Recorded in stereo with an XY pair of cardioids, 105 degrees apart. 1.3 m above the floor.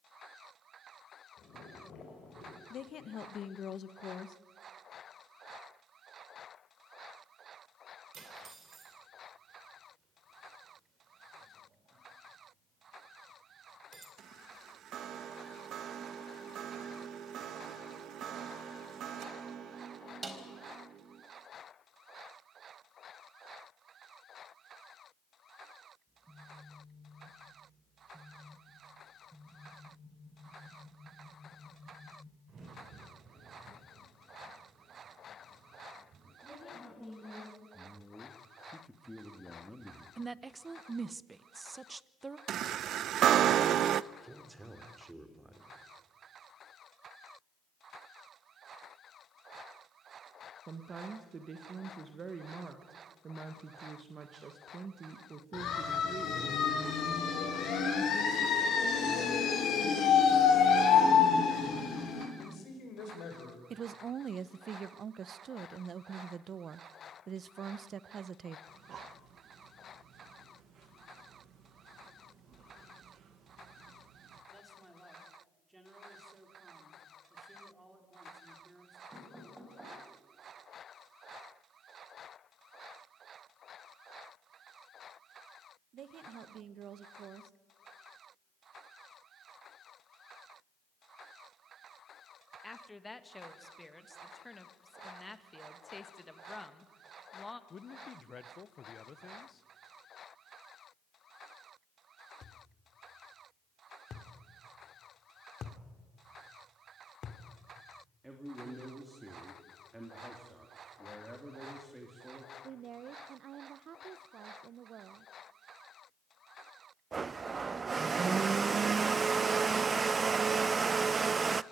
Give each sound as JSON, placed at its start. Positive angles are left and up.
{"t": 1.4, "sound": "boiling", "azimuth_deg": 55, "distance_m": 5.5}
{"t": 2.7, "sound": "a woman speaking", "azimuth_deg": 60, "distance_m": 1.3}
{"t": 8.1, "sound": "cutlery clinking", "azimuth_deg": -40, "distance_m": 3.5}
{"t": 14.2, "sound": "a chime", "azimuth_deg": -65, "distance_m": 1.5}
{"t": 20.2, "sound": "a snare drum", "azimuth_deg": -30, "distance_m": 3.5}
{"t": 26.1, "sound": "a phone buzzing", "azimuth_deg": -5, "distance_m": 8.0}
{"t": 32.5, "sound": "a crack", "azimuth_deg": -50, "distance_m": 8.5}
{"t": 36.4, "sound": "a woman speaking", "azimuth_deg": 0, "distance_m": 9.5}
{"t": 37.7, "sound": "a man speaking", "azimuth_deg": 10, "distance_m": 1.9}
{"t": 40.2, "sound": "a woman speaking", "azimuth_deg": -25, "distance_m": 0.8}
{"t": 42.5, "sound": "a chime", "azimuth_deg": -65, "distance_m": 0.6}
{"t": 44.1, "sound": "a man speaking", "azimuth_deg": -15, "distance_m": 3.0}
{"t": 50.7, "sound": "a woman speaking", "azimuth_deg": -40, "distance_m": 1.6}
{"t": 55.5, "sound": "a siren", "azimuth_deg": 70, "distance_m": 5.0}
{"t": 62.4, "sound": "a man speaking", "azimuth_deg": 65, "distance_m": 5.5}
{"t": 63.7, "sound": "a woman speaking", "azimuth_deg": -50, "distance_m": 0.6}
{"t": 68.7, "sound": "breathing", "azimuth_deg": -60, "distance_m": 1.7}
{"t": 74.5, "sound": "a man speaking", "azimuth_deg": -15, "distance_m": 4.5}
{"t": 79.1, "sound": "knocking", "azimuth_deg": -10, "distance_m": 7.0}
{"t": 85.9, "sound": "a woman speaking", "azimuth_deg": -65, "distance_m": 1.5}
{"t": 92.6, "sound": "a woman speaking", "azimuth_deg": 15, "distance_m": 1.7}
{"t": 97.7, "sound": "a man speaking", "azimuth_deg": 45, "distance_m": 1.0}
{"t": 102.4, "sound": "a thud", "azimuth_deg": 50, "distance_m": 1.9}
{"t": 108.2, "sound": "a man speaking", "azimuth_deg": -10, "distance_m": 3.0}
{"t": 112.6, "sound": "a woman speaking", "azimuth_deg": -60, "distance_m": 0.6}
{"t": 117.1, "sound": "a blender", "azimuth_deg": -35, "distance_m": 0.5}